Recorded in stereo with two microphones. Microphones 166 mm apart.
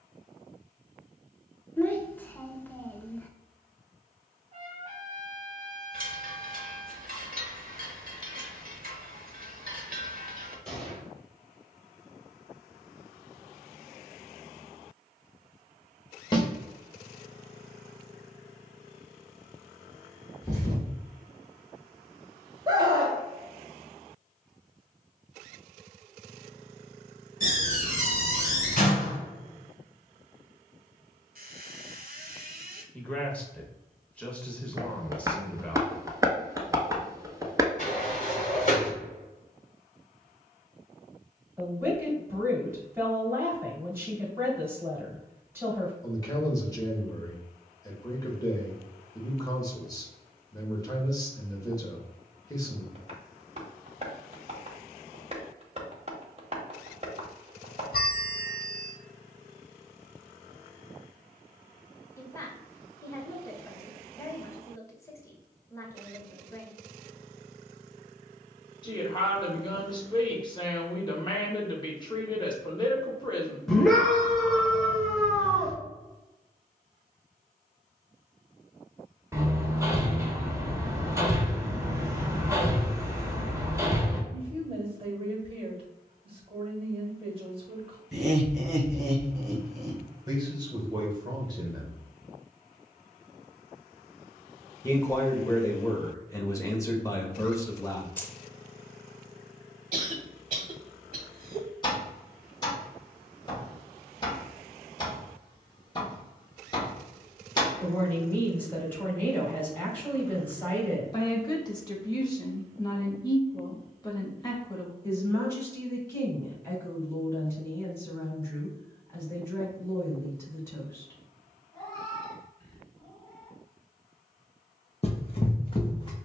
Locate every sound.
1.8 s a child speaking: 10° left (ahead or behind), 0.5 m
4.5 s a trumpet: 35° right (ahead or behind), 1.6 m
5.9 s a chime: 55° right (ahead or behind), 0.9 m
10.7 s a gunshot: 5° left (ahead or behind), 1.5 m
16.3 s a snare drum: 30° left (ahead or behind), 1.0 m
20.4 s a thud: 20° left (ahead or behind), 2.0 m
22.7 s a scream: 20° right (ahead or behind), 0.9 m
27.4 s a door slam: 50° left (ahead or behind), 1.8 m
31.4 s a squeak: 60° right (ahead or behind), 0.7 m
32.9 s a man speaking: 10° left (ahead or behind), 0.9 m
34.8 s tapping: 20° right (ahead or behind), 0.7 m
37.8 s a sliding door: 50° left (ahead or behind), 1.2 m
41.6 s a woman speaking: 15° right (ahead or behind), 1.6 m
46.0 s a man speaking: 20° left (ahead or behind), 0.9 m
53.0 s tapping: 40° right (ahead or behind), 0.9 m
57.9 s a bell: 65° left (ahead or behind), 0.7 m
62.2 s a woman speaking: 20° left (ahead or behind), 1.0 m
68.8 s a woman speaking: 30° left (ahead or behind), 1.1 m
73.7 s a scream: 5° left (ahead or behind), 0.9 m
79.3 s hammering: 15° right (ahead or behind), 0.9 m
84.3 s a woman speaking: 35° right (ahead or behind), 1.5 m
88.1 s laughter: centre (ahead or behind), 1.8 m
90.3 s a man speaking: 25° right (ahead or behind), 1.2 m
94.8 s a man speaking: 20° left (ahead or behind), 0.9 m
98.2 s keys jangling: 10° left (ahead or behind), 0.6 m
99.9 s a cough: 35° right (ahead or behind), 1.5 m
101.8 s tapping: 30° left (ahead or behind), 1.0 m
107.8 s a woman speaking: 10° left (ahead or behind), 1.8 m
111.1 s a woman speaking: 25° left (ahead or behind), 1.1 m
115.0 s a woman speaking: 15° left (ahead or behind), 1.9 m
121.7 s a cat meowing: 20° left (ahead or behind), 1.3 m
125.0 s running footsteps: 40° left (ahead or behind), 0.6 m; by 126.2 s 30° left (ahead or behind), 1.2 m